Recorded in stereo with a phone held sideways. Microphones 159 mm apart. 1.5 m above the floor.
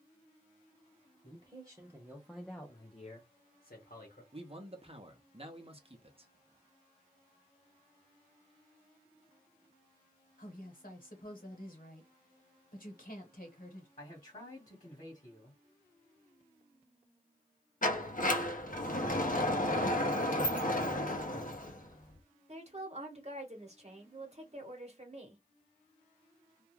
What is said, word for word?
Be patient and you'll find out, my dear, said Polychrome. We won the power. Now we must keep it. Oh yes, I suppose that is right. But you can't take her to... I have tried to convey to you... There are twelve armed guards in this train who will take their orders from me.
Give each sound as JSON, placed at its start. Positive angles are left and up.
{"t": 1.2, "sound": "a man speaking", "side_deg": -35, "distance_m": 1.1}
{"t": 4.3, "sound": "a man speaking", "side_deg": -40, "distance_m": 0.7}
{"t": 10.4, "sound": "a woman speaking", "side_deg": 70, "distance_m": 1.1}
{"t": 14.0, "sound": "a man speaking", "side_deg": 50, "distance_m": 1.2}
{"t": 17.8, "sound": "a sliding door", "side_deg": 60, "distance_m": 0.6}
{"t": 22.5, "sound": "a woman speaking", "side_deg": -45, "distance_m": 1.1}